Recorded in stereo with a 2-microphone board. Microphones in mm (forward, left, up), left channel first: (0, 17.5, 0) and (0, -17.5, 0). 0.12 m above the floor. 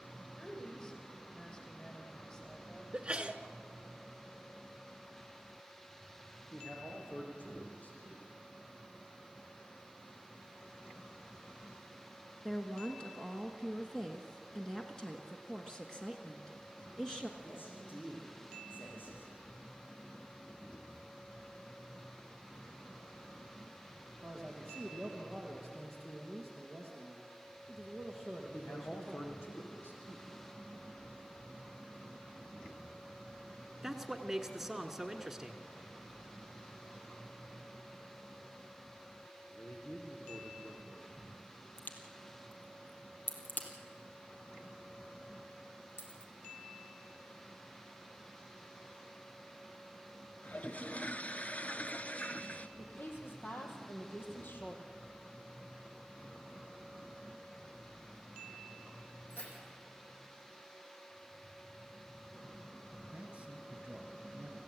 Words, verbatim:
He had all thirty-two. Their want of all pure faith and appetite for coarse excitement is shown. Yes, indeed, says it. As far as I can see, the open water extends to at least the west end, which is a little short. He had all thirty-two. That's what makes the song so interesting. The pace was fast and the distance short.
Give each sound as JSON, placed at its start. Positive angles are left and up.
{"t": 0.4, "sound": "a woman speaking", "side_deg": 25, "distance_m": 4.0}
{"t": 2.9, "sound": "a sneeze", "side_deg": -30, "distance_m": 1.3}
{"t": 6.5, "sound": "a man speaking", "side_deg": 45, "distance_m": 6.0}
{"t": 12.4, "sound": "a woman speaking", "side_deg": 20, "distance_m": 1.3}
{"t": 17.4, "sound": "a man speaking", "side_deg": 65, "distance_m": 7.0}
{"t": 24.2, "sound": "a man speaking", "side_deg": 5, "distance_m": 3.0}
{"t": 28.5, "sound": "a man speaking", "side_deg": 75, "distance_m": 4.5}
{"t": 33.8, "sound": "a man speaking", "side_deg": -10, "distance_m": 1.4}
{"t": 39.5, "sound": "a man speaking", "side_deg": 35, "distance_m": 3.5}
{"t": 41.8, "sound": "a crack", "side_deg": 60, "distance_m": 2.5}
{"t": 46.0, "sound": "a dropped coin", "side_deg": 85, "distance_m": 3.5}
{"t": 50.4, "sound": "a toilet flushing", "side_deg": 45, "distance_m": 0.6}
{"t": 52.8, "sound": "a woman speaking", "side_deg": 65, "distance_m": 4.0}
{"t": 59.3, "sound": "keys jangling", "side_deg": 55, "distance_m": 5.0}
{"t": 63.1, "sound": "a man speaking", "side_deg": -25, "distance_m": 1.9}